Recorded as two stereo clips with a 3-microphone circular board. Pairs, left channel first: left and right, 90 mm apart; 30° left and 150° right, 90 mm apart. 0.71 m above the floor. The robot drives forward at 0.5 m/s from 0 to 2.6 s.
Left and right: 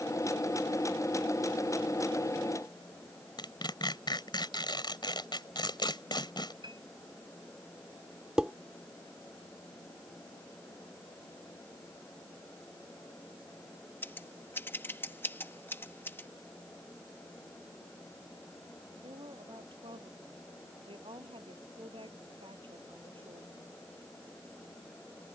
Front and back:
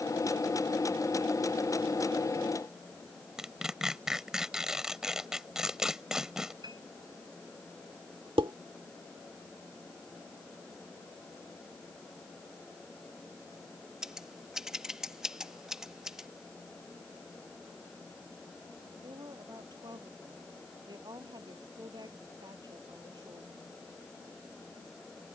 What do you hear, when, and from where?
3.4 s tearing paper: 125° left
6.6 s a piano: 115° right
8.4 s dishes clattering: 170° right
14.0 s scissors: 135° left
19.0 s a woman speaking: 110° right